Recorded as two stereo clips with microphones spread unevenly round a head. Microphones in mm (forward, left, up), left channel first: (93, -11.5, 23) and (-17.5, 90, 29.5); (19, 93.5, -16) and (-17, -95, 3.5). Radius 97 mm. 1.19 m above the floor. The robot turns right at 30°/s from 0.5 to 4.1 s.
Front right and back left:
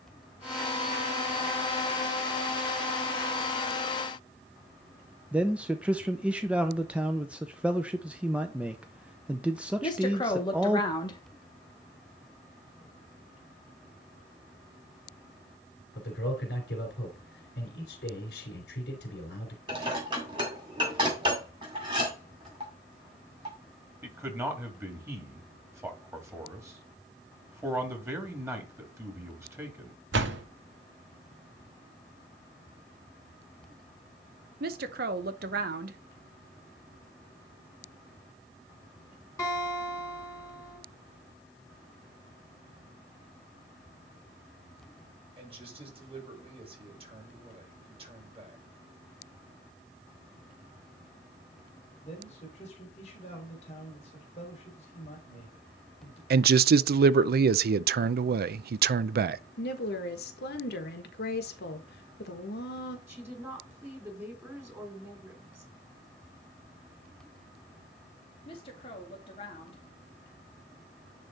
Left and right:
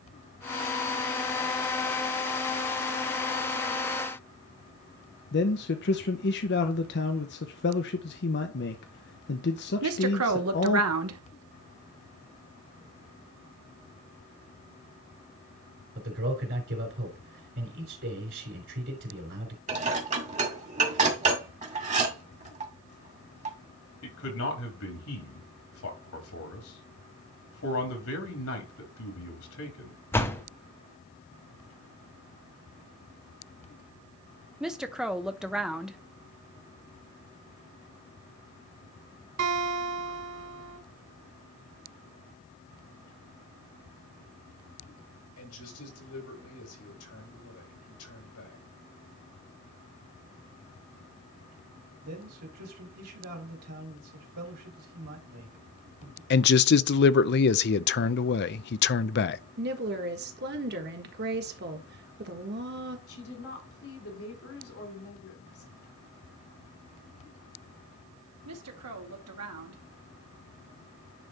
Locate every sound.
5.3 s a man speaking: 55° left, 0.8 m
9.8 s a woman speaking: 105° right, 1.3 m
15.9 s a man speaking: 75° right, 3.5 m
19.7 s dishes clattering: 155° right, 2 m
24.0 s a man speaking: 65° left, 3 m
30.1 s a door slam: 160° left, 0.9 m
34.6 s a woman speaking: 170° left, 0.8 m
39.4 s a guitar: 120° right, 3.5 m
45.4 s a man speaking: 85° left, 5.5 m
52.0 s a man speaking: 100° right, 3.5 m
56.3 s a man speaking: 115° left, 0.5 m
59.6 s a woman speaking: 60° right, 1.5 m
63.1 s a woman speaking: 65° left, 3 m
68.5 s a woman speaking: 105° right, 2.0 m